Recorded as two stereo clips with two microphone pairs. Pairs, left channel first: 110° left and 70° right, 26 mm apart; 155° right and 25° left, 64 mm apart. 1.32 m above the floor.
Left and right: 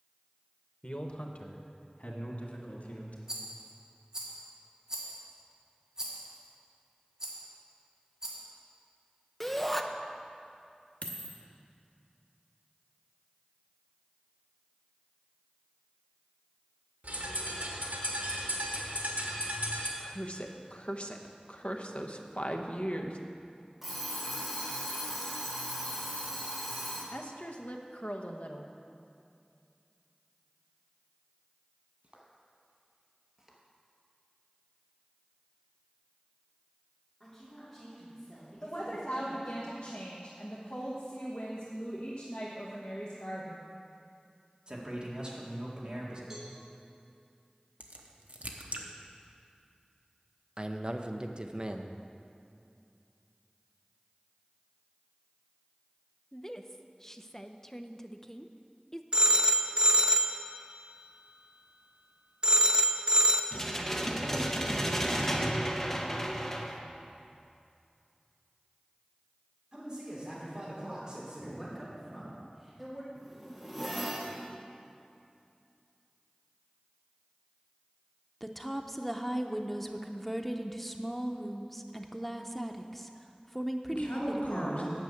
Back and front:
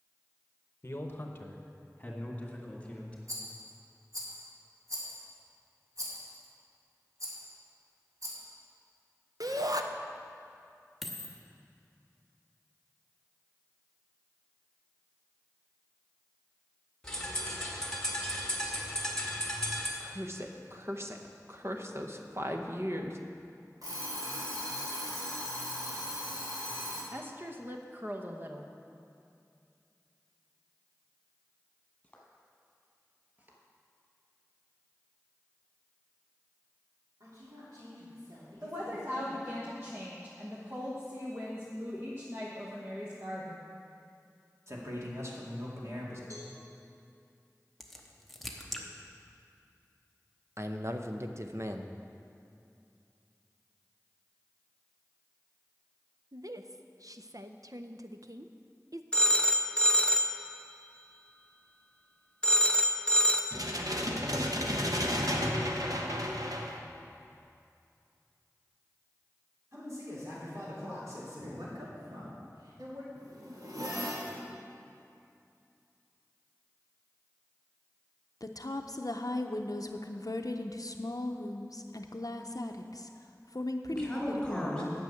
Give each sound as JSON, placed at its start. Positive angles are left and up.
{"t": 0.8, "sound": "a man speaking", "azimuth_deg": 155, "distance_m": 0.8}
{"t": 3.3, "sound": "a rattle", "azimuth_deg": -5, "distance_m": 1.8}
{"t": 9.4, "sound": "a shout", "azimuth_deg": 25, "distance_m": 0.8}
{"t": 11.0, "sound": "a dropped coin", "azimuth_deg": 120, "distance_m": 1.0}
{"t": 17.0, "sound": "a bird", "azimuth_deg": -75, "distance_m": 1.4}
{"t": 20.0, "sound": "a woman speaking", "azimuth_deg": 70, "distance_m": 0.8}
{"t": 23.8, "sound": "an alarm clock", "azimuth_deg": 10, "distance_m": 3.0}
{"t": 27.1, "sound": "a woman speaking", "azimuth_deg": 80, "distance_m": 1.0}
{"t": 32.0, "sound": "footsteps", "azimuth_deg": -90, "distance_m": 2.0}
{"t": 37.2, "sound": "a woman speaking", "azimuth_deg": 20, "distance_m": 3.5}
{"t": 38.6, "sound": "a woman speaking", "azimuth_deg": 75, "distance_m": 1.2}
{"t": 44.7, "sound": "a man speaking", "azimuth_deg": -20, "distance_m": 2.0}
{"t": 46.3, "sound": "a cowbell", "azimuth_deg": 5, "distance_m": 2.5}
{"t": 47.8, "sound": "a crack", "azimuth_deg": -70, "distance_m": 0.9}
{"t": 50.6, "sound": "a man speaking", "azimuth_deg": -20, "distance_m": 0.7}
{"t": 56.3, "sound": "a woman speaking", "azimuth_deg": 40, "distance_m": 0.5}
{"t": 59.1, "sound": "a phone ringing", "azimuth_deg": -100, "distance_m": 0.6}
{"t": 63.5, "sound": "dishes clattering", "azimuth_deg": 35, "distance_m": 0.9}
{"t": 69.7, "sound": "a man speaking", "azimuth_deg": -10, "distance_m": 3.5}
{"t": 71.3, "sound": "a man speaking", "azimuth_deg": 20, "distance_m": 2.0}
{"t": 73.2, "sound": "a zipper", "azimuth_deg": 15, "distance_m": 1.5}
{"t": 78.4, "sound": "a woman speaking", "azimuth_deg": -170, "distance_m": 0.5}
{"t": 83.9, "sound": "a woman speaking", "azimuth_deg": 125, "distance_m": 2.5}